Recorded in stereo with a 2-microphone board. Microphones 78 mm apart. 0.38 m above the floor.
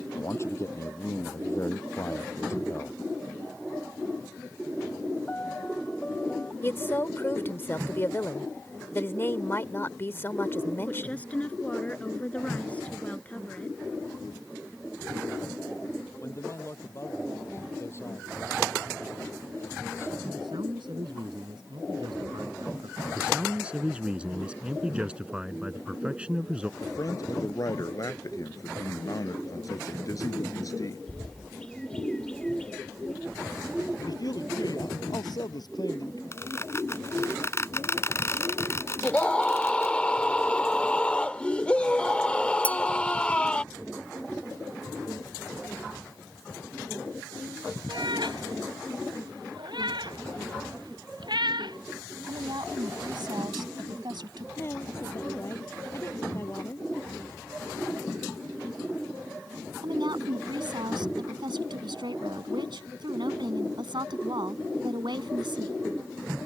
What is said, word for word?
I want you to get in a room that's very quiet as well. He had so proved himself to be a villain that his name might not be so much as mentioned. Put just enough water over the rice to well cover it. When the man walked above us, they saw us. The soundness of his reasoning is amply justified by the perfection of result. The friends of the writer laughed at him for being mounted on such a disciplined steed. I'll sell this claim. Straight road, which, through an opening in the basaltic wall, led away from the sea.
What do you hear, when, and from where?
0.2 s a man speaking: 35° left (ahead or behind)
5.3 s a piano: 20° left (ahead or behind)
6.6 s a woman speaking: 30° left (ahead or behind)
10.9 s a woman speaking: 15° left (ahead or behind)
16.2 s a man speaking: 35° left (ahead or behind)
20.4 s a man speaking: 75° right (ahead or behind)
23.1 s a man speaking: 15° right (ahead or behind)
26.8 s a man speaking: 45° left (ahead or behind)
31.1 s a bird: 10° left (ahead or behind)
34.0 s a man speaking: 55° left (ahead or behind)
36.3 s a squeak: 35° left (ahead or behind)
39.0 s a scream: 15° left (ahead or behind)
42.6 s a clink: 20° left (ahead or behind)
47.9 s a cat meowing: 70° right (ahead or behind)
52.3 s a woman speaking: 70° right (ahead or behind)
54.6 s a woman speaking: 30° left (ahead or behind)
59.8 s a woman speaking: 75° right (ahead or behind)